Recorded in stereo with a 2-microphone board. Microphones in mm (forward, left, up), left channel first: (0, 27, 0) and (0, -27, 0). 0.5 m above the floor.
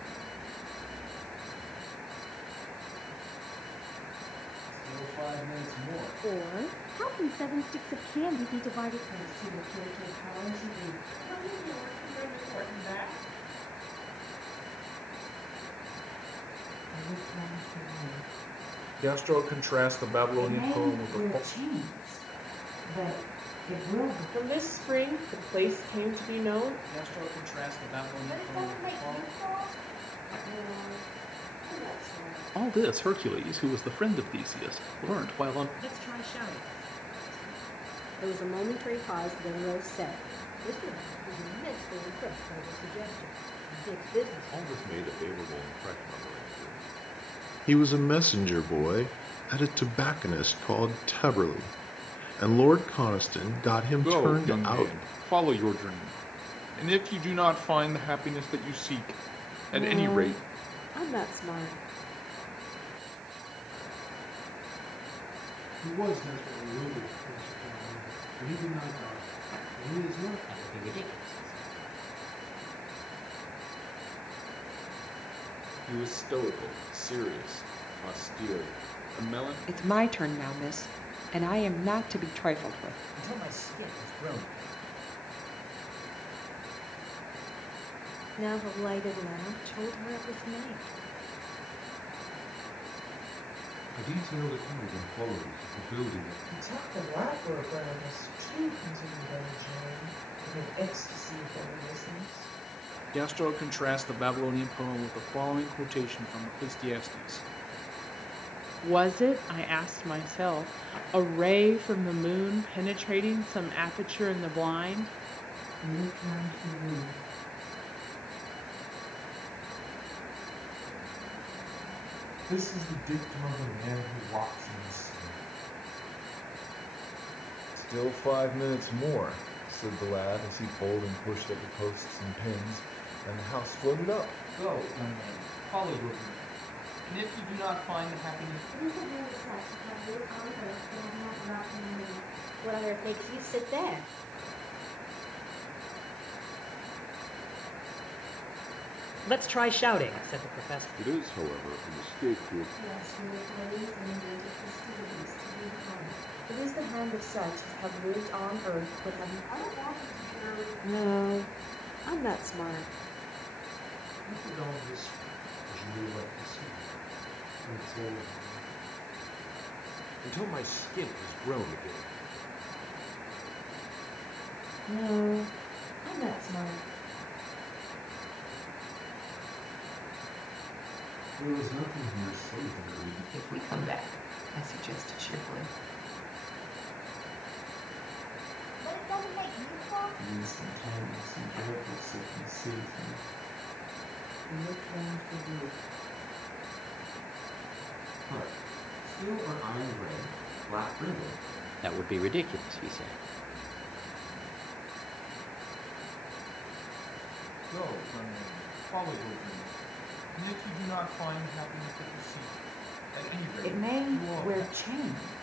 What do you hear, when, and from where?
4.7 s a man speaking: 50° right (ahead or behind), 4 m
6.2 s a woman speaking: 25° left (ahead or behind), 0.8 m
9.1 s a woman speaking: centre (ahead or behind), 4 m
11.1 s a woman speaking: 40° left (ahead or behind), 7 m
16.9 s a woman speaking: 70° left (ahead or behind), 3 m
19.0 s a man speaking: 55° right (ahead or behind), 1.5 m
20.4 s a woman speaking: 65° right (ahead or behind), 5.5 m
24.3 s a woman speaking: 50° right (ahead or behind), 2.5 m
26.9 s a man speaking: 10° right (ahead or behind), 3 m
28.2 s a woman speaking: 55° right (ahead or behind), 4 m
30.4 s a woman speaking: 80° right, 10 m
32.5 s a man speaking: 25° right (ahead or behind), 1.0 m
35.8 s a man speaking: 10° left (ahead or behind), 4.5 m
38.2 s a woman speaking: 15° left (ahead or behind), 1.0 m
40.6 s a woman speaking: 25° left (ahead or behind), 1.4 m
44.5 s a man speaking: 20° right (ahead or behind), 1.3 m
47.7 s a man speaking: 30° left (ahead or behind), 0.8 m
54.0 s a man speaking: 15° right (ahead or behind), 0.9 m
59.7 s a woman speaking: 40° left (ahead or behind), 1.1 m
65.8 s a man speaking: 15° right (ahead or behind), 4 m
70.5 s a man speaking: 15° right (ahead or behind), 4 m
75.9 s a man speaking: 15° right (ahead or behind), 1.7 m
79.7 s a woman speaking: 10° left (ahead or behind), 0.9 m
83.2 s a man speaking: 65° right (ahead or behind), 2.5 m
88.4 s a woman speaking: 25° left (ahead or behind), 1.9 m
94.0 s a man speaking: 20° left (ahead or behind), 4 m
96.5 s a woman speaking: 80° right, 9.5 m
103.1 s a man speaking: 5° left (ahead or behind), 0.8 m
108.8 s a woman speaking: 20° right (ahead or behind), 0.8 m
115.8 s a woman speaking: 40° right (ahead or behind), 6 m
122.5 s a man speaking: 55° right (ahead or behind), 3.5 m
127.8 s a man speaking: 50° left (ahead or behind), 1.7 m
134.6 s a man speaking: 30° right (ahead or behind), 3 m
138.7 s a woman speaking: 55° right (ahead or behind), 4.5 m
142.6 s a woman speaking: 45° right (ahead or behind), 2 m
149.3 s a man speaking: 30° left (ahead or behind), 1.1 m
151.0 s a man speaking: 20° right (ahead or behind), 0.8 m
152.8 s a woman speaking: 65° right (ahead or behind), 5 m
156.5 s a woman speaking: 60° right (ahead or behind), 2.5 m
159.5 s a woman speaking: 75° left (ahead or behind), 3 m
160.8 s a woman speaking: 50° left (ahead or behind), 1.1 m
164.2 s a man speaking: 15° right (ahead or behind), 6 m
170.2 s a man speaking: 45° left (ahead or behind), 1.4 m
174.9 s a woman speaking: 20° left (ahead or behind), 2.5 m
181.4 s a man speaking: 80° right, 7 m
183.3 s a woman speaking: 5° right (ahead or behind), 4 m
188.8 s a woman speaking: 75° left (ahead or behind), 2.5 m
190.2 s a man speaking: 55° right (ahead or behind), 5 m
194.5 s a woman speaking: 75° right (ahead or behind), 8 m
198.3 s a man speaking: 55° right (ahead or behind), 4 m
201.8 s a man speaking: 15° right (ahead or behind), 0.7 m
207.7 s a man speaking: 75° left (ahead or behind), 2.5 m
213.6 s a woman speaking: 50° right (ahead or behind), 1.9 m